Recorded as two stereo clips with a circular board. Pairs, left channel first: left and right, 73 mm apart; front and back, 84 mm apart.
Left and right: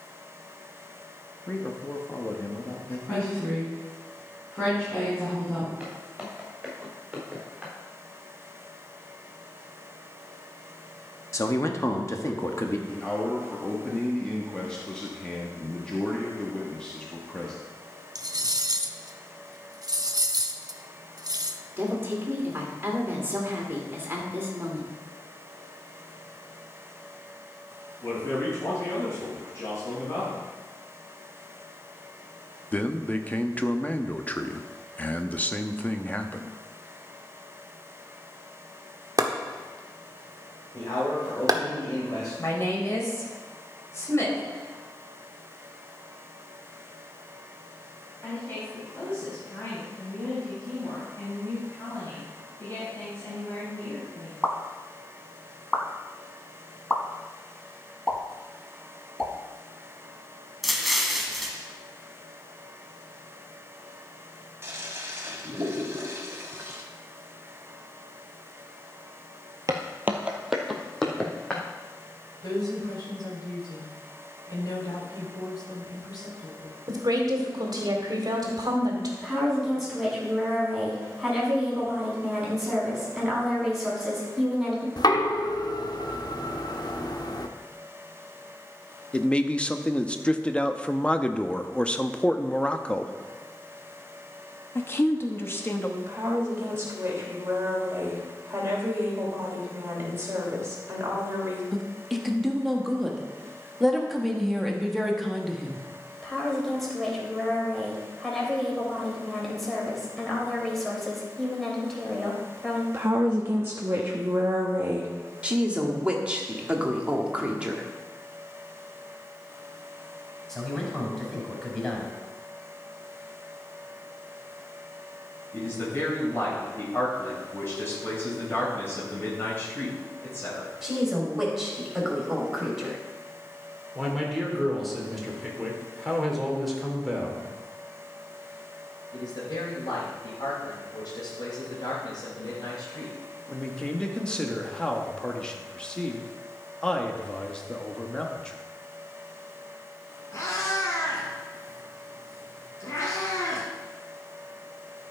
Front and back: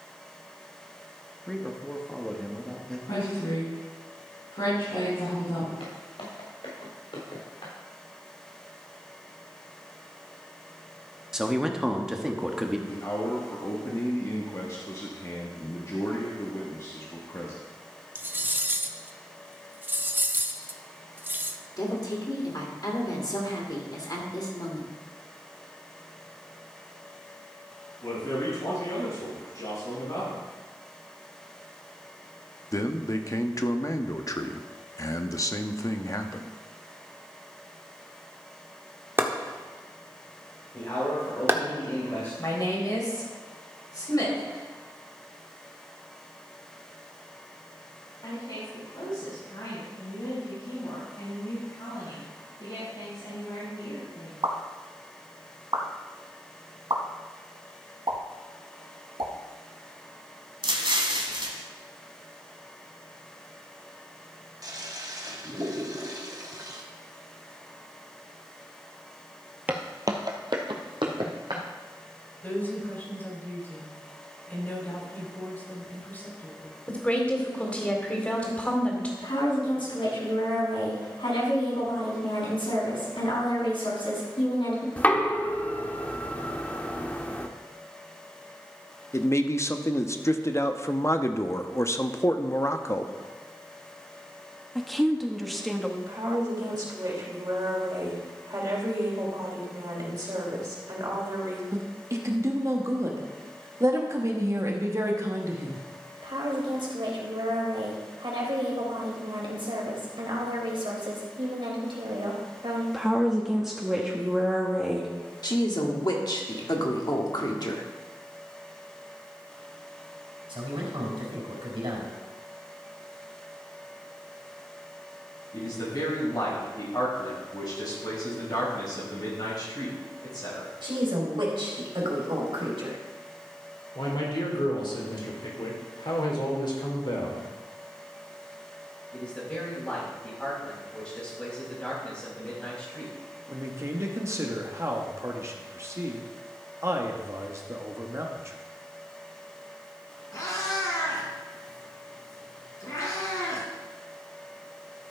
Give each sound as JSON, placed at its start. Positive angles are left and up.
{"t": 1.5, "sound": "a man speaking", "azimuth_deg": 75, "distance_m": 1.1}
{"t": 3.1, "sound": "a woman speaking", "azimuth_deg": 20, "distance_m": 5.0}
{"t": 5.8, "sound": "footsteps", "azimuth_deg": -10, "distance_m": 5.0}
{"t": 11.3, "sound": "a man speaking", "azimuth_deg": 100, "distance_m": 1.0}
{"t": 12.9, "sound": "a man speaking", "azimuth_deg": 20, "distance_m": 1.3}
{"t": 18.1, "sound": "cutlery clinking", "azimuth_deg": -115, "distance_m": 0.6}
{"t": 21.8, "sound": "a woman speaking", "azimuth_deg": -30, "distance_m": 2.5}
{"t": 28.0, "sound": "a man speaking", "azimuth_deg": 30, "distance_m": 5.5}
{"t": 32.7, "sound": "a man speaking", "azimuth_deg": 30, "distance_m": 0.7}
{"t": 39.2, "sound": "chopping", "azimuth_deg": -120, "distance_m": 1.1}
{"t": 40.7, "sound": "a man speaking", "azimuth_deg": 45, "distance_m": 3.5}
{"t": 42.4, "sound": "a woman speaking", "azimuth_deg": 40, "distance_m": 3.5}
{"t": 48.2, "sound": "a woman speaking", "azimuth_deg": 35, "distance_m": 4.5}
{"t": 54.4, "sound": "a pop", "azimuth_deg": 170, "distance_m": 1.2}
{"t": 60.6, "sound": "an explosion", "azimuth_deg": 180, "distance_m": 1.3}
{"t": 64.6, "sound": "a toilet flushing", "azimuth_deg": -140, "distance_m": 1.5}
{"t": 69.7, "sound": "footsteps", "azimuth_deg": -115, "distance_m": 1.1}
{"t": 72.4, "sound": "a woman speaking", "azimuth_deg": 65, "distance_m": 3.5}
{"t": 76.9, "sound": "a woman speaking", "azimuth_deg": -75, "distance_m": 2.0}
{"t": 79.2, "sound": "a woman speaking", "azimuth_deg": 0, "distance_m": 5.0}
{"t": 85.0, "sound": "knocking", "azimuth_deg": 70, "distance_m": 0.8}
{"t": 89.1, "sound": "a man speaking", "azimuth_deg": 25, "distance_m": 0.6}
{"t": 94.8, "sound": "a woman speaking", "azimuth_deg": 90, "distance_m": 1.0}
{"t": 96.1, "sound": "a woman speaking", "azimuth_deg": -145, "distance_m": 3.0}
{"t": 101.7, "sound": "a woman speaking", "azimuth_deg": -175, "distance_m": 1.2}
{"t": 106.2, "sound": "a woman speaking", "azimuth_deg": 180, "distance_m": 3.0}
{"t": 112.9, "sound": "a woman speaking", "azimuth_deg": -100, "distance_m": 0.9}
{"t": 115.4, "sound": "a woman speaking", "azimuth_deg": -15, "distance_m": 1.5}
{"t": 120.5, "sound": "a man speaking", "azimuth_deg": 175, "distance_m": 3.5}
{"t": 125.5, "sound": "a man speaking", "azimuth_deg": 35, "distance_m": 4.5}
{"t": 130.8, "sound": "a woman speaking", "azimuth_deg": -170, "distance_m": 3.5}
{"t": 133.9, "sound": "a man speaking", "azimuth_deg": 0, "distance_m": 3.0}
{"t": 139.1, "sound": "a man speaking", "azimuth_deg": 70, "distance_m": 3.0}
{"t": 143.5, "sound": "a man speaking", "azimuth_deg": 160, "distance_m": 1.2}
{"t": 150.3, "sound": "a cat meowing", "azimuth_deg": 45, "distance_m": 2.5}